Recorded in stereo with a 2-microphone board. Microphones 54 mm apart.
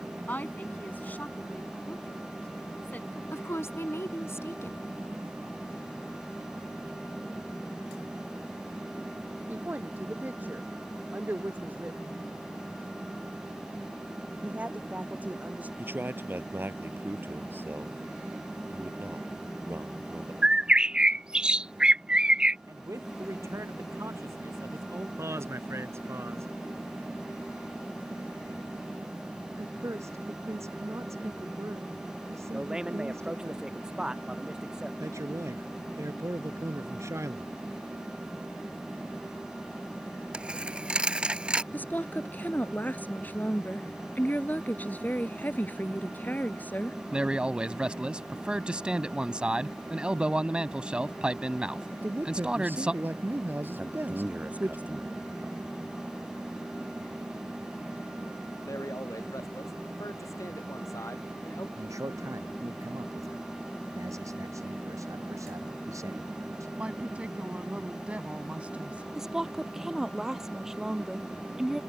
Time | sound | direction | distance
0.3 | a woman speaking | 35° left (ahead or behind) | ?
3.3 | a woman speaking | 55° left (ahead or behind) | ?
9.5 | a woman speaking | 35° right (ahead or behind) | ?
14.4 | a woman speaking | 30° right (ahead or behind) | ?
15.8 | a man speaking | 40° right (ahead or behind) | ?
20.4 | a bird | 20° right (ahead or behind) | ?
22.7 | a man speaking | 60° right (ahead or behind) | ?
25.2 | a man speaking | 60° right (ahead or behind) | ?
29.6 | a woman speaking | 60° right (ahead or behind) | ?
32.5 | a man speaking | 10° right (ahead or behind) | ?
35.0 | a man speaking | 65° right (ahead or behind) | ?
40.3 | a dropped coin | 20° right (ahead or behind) | ?
41.7 | a woman speaking | 30° left (ahead or behind) | ?
47.1 | a man speaking | 20° right (ahead or behind) | ?
51.9 | a man speaking | 35° right (ahead or behind) | ?
53.8 | a man speaking | 25° right (ahead or behind) | ?
58.6 | a man speaking | 80° left | ?
61.8 | a man speaking | 80° right | ?
66.8 | a woman speaking | 25° right (ahead or behind) | ?
69.2 | a woman speaking | 10° right (ahead or behind) | ?